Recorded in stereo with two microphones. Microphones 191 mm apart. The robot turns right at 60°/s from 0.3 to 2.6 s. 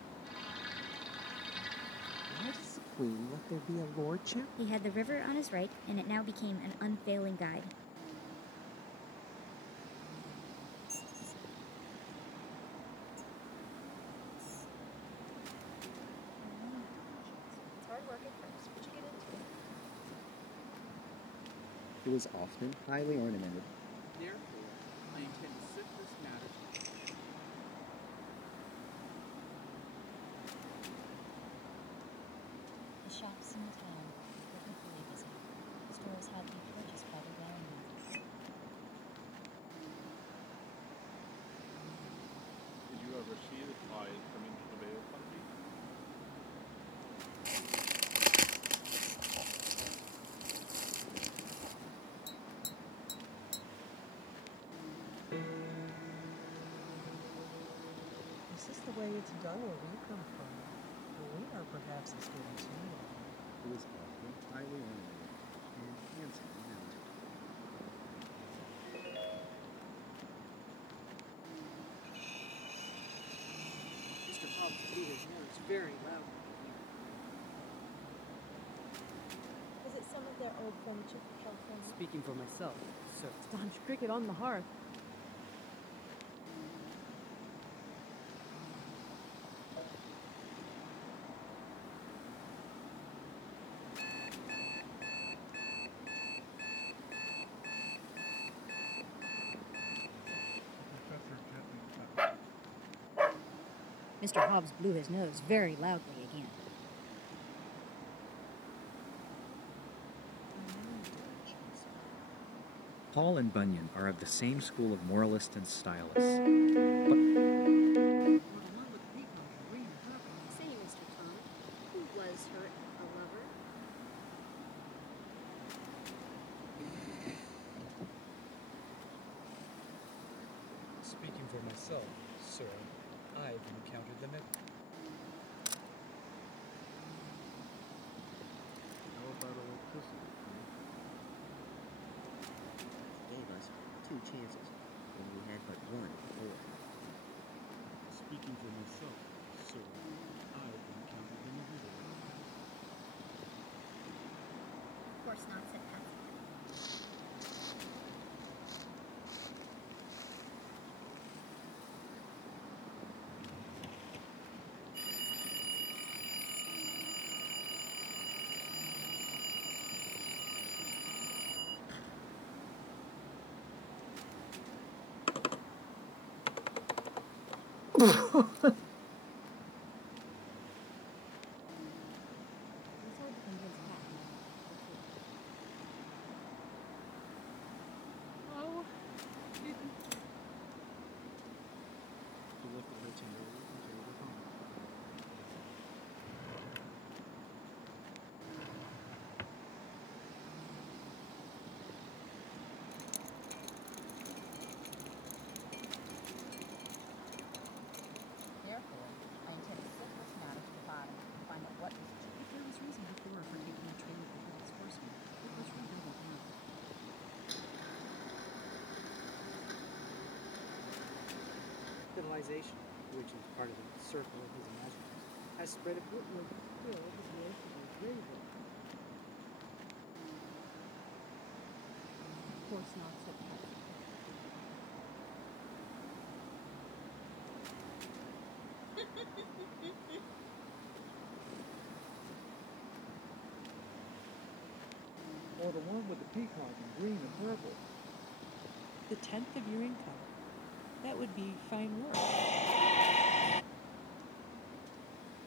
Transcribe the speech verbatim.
Why does the Queen let there be a lordship? He had the river on his right, and it now became an unfailing guide. It's hard work at first, but you get into it. It was often highly ornamented. Therefore, I intend to sift this matter. The shops in the town were equally busy. Stores had to be purchased by the landlord. Did you ever see the tide coming to the Bay of Fundy? Is this the way it's done where we come from? Well, we are perhaps as good as you are. It was often highly ornamented and handsomely mounted. Mister Hobbs beat his nose very loudly. Was it some of their old furniture from California? Speaking for myself, sir. Staunch cricket on the hearth. Mister Hobbs blew his nose very loudly again. Paul and Bunyan are of the same school of moralists and stylists. But say, Mister Tom, who was her a lover? Speaking for myself, sir, I've encountered them at... How about electricity? They gave us two chances when we had but one before. Speaking for myself, sir, I've encountered them everywhere. Of course not, said Patsy. Civilization, which is part of the circle of his imaginings, has spread a bit more still the growth of his raven. Of course not, said Patsy. Or the one with the peacock in green and purple. The tenth of your income. That would be fine work.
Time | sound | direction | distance
2.3 | a woman speaking | 35° left (ahead or behind) | ?
4.6 | a woman speaking | 65° left (ahead or behind) | ?
10.9 | a squeak | 35° right (ahead or behind) | ?
16.4 | a woman speaking | 65° right (ahead or behind) | ?
17.8 | a woman speaking | centre (ahead or behind) | ?
22.1 | a man speaking | 55° left (ahead or behind) | ?
24.2 | a woman speaking | 70° left (ahead or behind) | ?
26.7 | a camera shutter | 60° right (ahead or behind) | ?
33.0 | a woman speaking | 35° left (ahead or behind) | ?
38.0 | a clink | 15° right (ahead or behind) | ?
42.9 | a man speaking | 5° right (ahead or behind) | ?
47.5 | a crack | 45° right (ahead or behind) | ?
52.3 | tapping | 65° left (ahead or behind) | ?
55.3 | a piano | 80° right | ?
58.5 | a woman speaking | 20° right (ahead or behind) | ?
63.6 | a man speaking | 5° left (ahead or behind) | ?
68.8 | a ringtone | 70° right (ahead or behind) | ?
72.0 | cutlery clinking | 35° right (ahead or behind) | ?
74.3 | a woman speaking | 70° left (ahead or behind) | ?
79.8 | a woman speaking | 30° left (ahead or behind) | ?
81.8 | a man speaking | 10° right (ahead or behind) | ?
83.4 | a woman speaking | 15° right (ahead or behind) | ?
89.8 | a cowbell | 85° left | ?
94.0 | an alarm clock | 65° left (ahead or behind) | ?
100.8 | a man speaking | 85° left | ?
102.2 | a dog barking | 5° right (ahead or behind) | ?
104.2 | a woman speaking | 45° right (ahead or behind) | ?
110.5 | a woman speaking | 50° left (ahead or behind) | ?
113.1 | a man speaking | 75° left (ahead or behind) | ?
116.2 | a piano | 45° right (ahead or behind) | ?
118.5 | a man speaking | 65° right (ahead or behind) | ?
120.5 | a woman speaking | 85° left | ?
126.6 | a drawer | 5° right (ahead or behind) | ?
131.0 | a man speaking | 60° left (ahead or behind) | ?
134.5 | a camera shutter | 20° right (ahead or behind) | ?
139.2 | a man speaking | 25° left (ahead or behind) | ?
143.1 | a man speaking | 55° left (ahead or behind) | ?
148.1 | a man speaking | 35° right (ahead or behind) | ?
155.1 | a woman speaking | 85° right | ?
156.7 | footsteps | 20° left (ahead or behind) | ?
163.3 | a drawer | 35° left (ahead or behind) | ?
164.9 | a phone ringing | 80° left | ?
171.9 | an explosion | 75° left (ahead or behind) | ?
175.3 | typing on a keyboard | 30° left (ahead or behind) | ?
177.9 | a giggle | 20° right (ahead or behind) | ?
183.0 | a woman speaking | 40° left (ahead or behind) | ?
188.5 | a woman speaking | 5° left (ahead or behind) | ?
190.0 | a splash | 65° left (ahead or behind) | ?
192.6 | a man speaking | 30° right (ahead or behind) | ?
196.2 | a drawer | 15° left (ahead or behind) | ?
202.9 | dripping | 60° right (ahead or behind) | ?
208.6 | a woman speaking | 20° left (ahead or behind) | ?
212.4 | a woman speaking | 60° left (ahead or behind) | ?
217.5 | a blender | 75° left (ahead or behind) | ?
222.2 | a man speaking | 50° left (ahead or behind) | ?
226.1 | a woman speaking | 80° left | ?
232.5 | a woman speaking | 40° right (ahead or behind) | ?
239.0 | laughter | 85° right | ?
245.6 | a man speaking | 55° right (ahead or behind) | ?
249.1 | a woman speaking | 35° left (ahead or behind) | ?
252.1 | a shout | 35° left (ahead or behind) | ?